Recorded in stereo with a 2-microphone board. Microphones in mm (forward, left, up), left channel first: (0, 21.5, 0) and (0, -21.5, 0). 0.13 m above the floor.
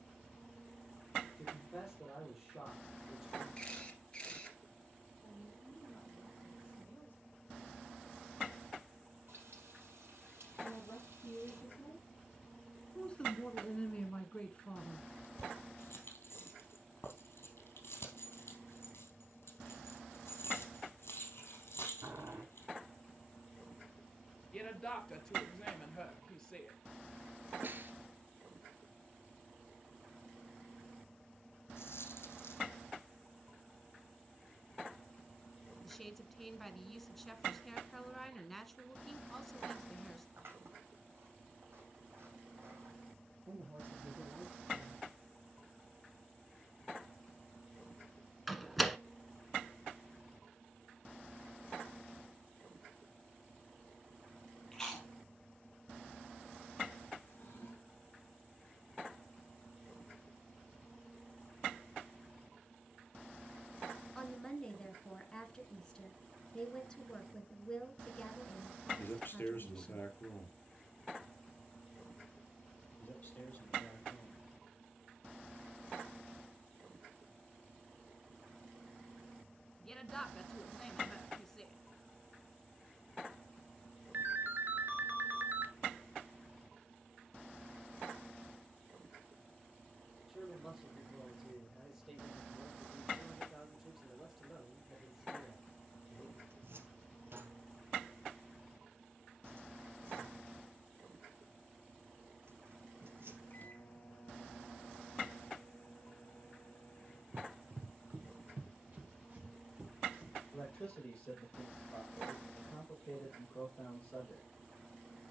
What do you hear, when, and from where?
1.4 s a man speaking: 10° right (ahead or behind), 4 m
3.6 s a camera shutter: 20° left (ahead or behind), 2.5 m
5.2 s a woman speaking: 45° left (ahead or behind), 4.5 m
9.3 s frying: 65° right (ahead or behind), 4.5 m
10.6 s a woman speaking: 55° left (ahead or behind), 3.5 m
12.9 s a woman speaking: 25° left (ahead or behind), 1.1 m
15.2 s keys jangling: 65° left (ahead or behind), 2.5 m
22.0 s boiling: 80° right, 5 m
24.5 s a woman speaking: 15° left (ahead or behind), 2 m
27.6 s a snare drum: 55° right (ahead or behind), 1.0 m
31.8 s a dropped coin: 70° left (ahead or behind), 1.1 m
35.8 s a woman speaking: 5° left (ahead or behind), 1.1 m
40.4 s scissors: 70° right (ahead or behind), 3.5 m
43.5 s a woman speaking: 60° right (ahead or behind), 3 m
48.5 s a door slam: centre (ahead or behind), 1.0 m
54.7 s chewing: 10° left (ahead or behind), 4 m
57.2 s a drawer: 40° left (ahead or behind), 5.5 m
64.2 s a woman speaking: 15° left (ahead or behind), 1.8 m
69.0 s a man speaking: 50° left (ahead or behind), 2.5 m
73.0 s a man speaking: 35° left (ahead or behind), 5 m
79.8 s a woman speaking: 10° left (ahead or behind), 1.2 m
84.1 s a ringtone: 55° right (ahead or behind), 0.9 m
90.3 s a man speaking: 5° right (ahead or behind), 4 m
96.5 s a cupboard door: 65° right (ahead or behind), 2.5 m
103.5 s a microwave: 45° left (ahead or behind), 1.7 m
107.3 s running footsteps: 60° right (ahead or behind), 0.8 m; by 110.4 s 35° right (ahead or behind), 3.5 m
110.5 s a man speaking: 25° left (ahead or behind), 6 m